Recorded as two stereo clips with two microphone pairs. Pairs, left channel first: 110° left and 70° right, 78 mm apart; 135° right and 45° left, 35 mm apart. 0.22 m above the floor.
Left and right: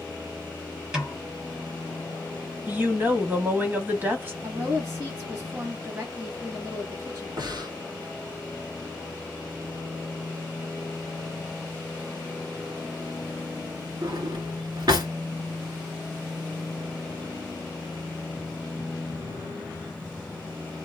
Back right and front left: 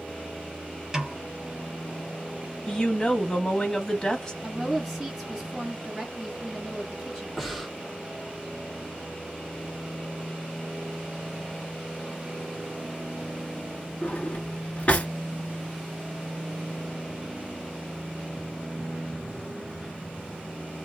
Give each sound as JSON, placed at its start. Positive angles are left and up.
{"t": 0.9, "sound": "a snare drum", "azimuth_deg": 0, "distance_m": 1.1}
{"t": 2.7, "sound": "a woman speaking", "azimuth_deg": -95, "distance_m": 1.0}
{"t": 4.4, "sound": "a woman speaking", "azimuth_deg": -45, "distance_m": 1.4}
{"t": 7.4, "sound": "breathing", "azimuth_deg": -40, "distance_m": 1.0}
{"t": 14.0, "sound": "a drawer", "azimuth_deg": -90, "distance_m": 0.9}